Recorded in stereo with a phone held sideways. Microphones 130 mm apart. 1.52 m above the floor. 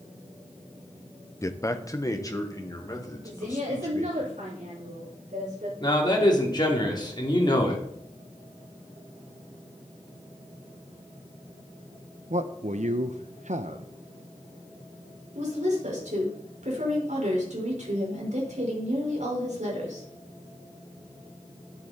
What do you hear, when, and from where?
1.4 s a man speaking: 20° left (ahead or behind), 0.8 m; by 4.2 s 30° left (ahead or behind), 4 m
3.2 s a woman speaking: 90° right, 6 m
5.8 s a man speaking: 35° left (ahead or behind), 3 m
12.3 s a man speaking: 65° right (ahead or behind), 0.9 m
15.3 s a woman speaking: 70° right (ahead or behind), 5.5 m